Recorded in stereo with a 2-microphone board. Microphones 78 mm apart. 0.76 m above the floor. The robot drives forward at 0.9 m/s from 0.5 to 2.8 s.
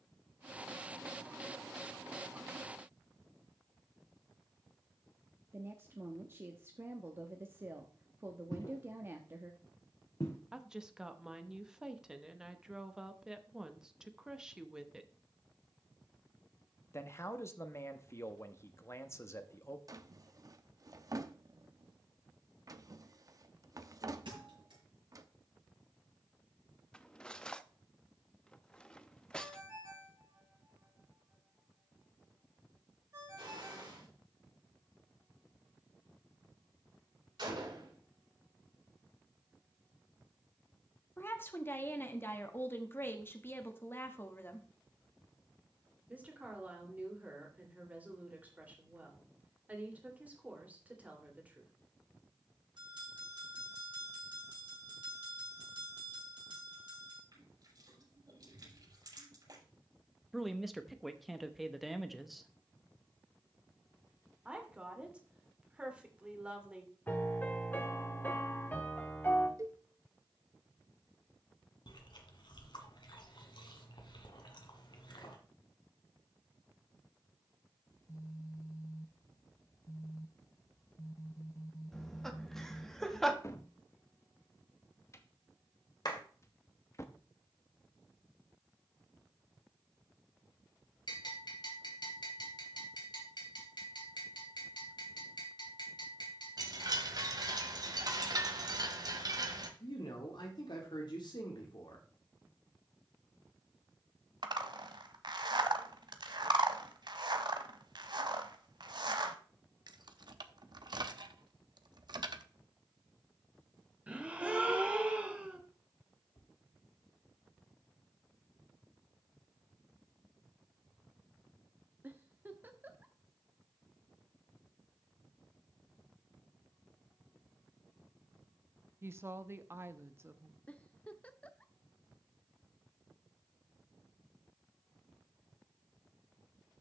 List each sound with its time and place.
5.5 s a woman speaking: 30° right (ahead or behind), 1.0 m
8.5 s footsteps: 50° left (ahead or behind), 5 m; by 10.4 s 45° left (ahead or behind), 3.5 m
10.5 s a woman speaking: 10° right (ahead or behind), 1.0 m
16.9 s a man speaking: 35° left (ahead or behind), 1.0 m
19.9 s a drawer: 45° right (ahead or behind), 0.7 m
24.2 s a thud: 85° right, 6.5 m
26.9 s cutlery clinking: 10° left (ahead or behind), 0.5 m
29.4 s a ringtone: 45° right (ahead or behind), 4.5 m
33.4 s an explosion: 75° right (ahead or behind), 6.5 m
37.4 s a gunshot: 70° right (ahead or behind), 4.5 m
41.2 s a woman speaking: 25° left (ahead or behind), 1.4 m
46.1 s a woman speaking: 20° right (ahead or behind), 3 m
52.8 s a bell: 85° right, 5.5 m
57.3 s crushing: 55° right (ahead or behind), 7 m
60.3 s a man speaking: centre (ahead or behind), 0.8 m
64.5 s a woman speaking: 15° right (ahead or behind), 2.5 m
67.1 s a piano: 25° left (ahead or behind), 1.7 m
69.6 s a cowbell: 40° right (ahead or behind), 0.8 m
71.9 s chewing: 70° left (ahead or behind), 1.8 m
77.9 s a phone buzzing: 40° left (ahead or behind), 0.9 m
81.9 s laughter: 5° left (ahead or behind), 1.4 m
83.4 s a cupboard door: 35° left (ahead or behind), 0.9 m
86.0 s a clap: 55° left (ahead or behind), 2 m
91.1 s a bell: 65° left (ahead or behind), 3.5 m
96.6 s a chime: 55° right (ahead or behind), 1.4 m
99.8 s a man speaking: 65° left (ahead or behind), 1.7 m
104.4 s a zipper: 65° right (ahead or behind), 1.1 m
109.9 s keys jangling: 60° right (ahead or behind), 0.8 m
114.1 s a gasp: 15° right (ahead or behind), 1.4 m
116.3 s tapping: 70° left (ahead or behind), 4 m
122.0 s a giggle: 25° right (ahead or behind), 1.0 m
129.0 s a woman speaking: 30° right (ahead or behind), 0.7 m
130.7 s a giggle: 15° left (ahead or behind), 0.6 m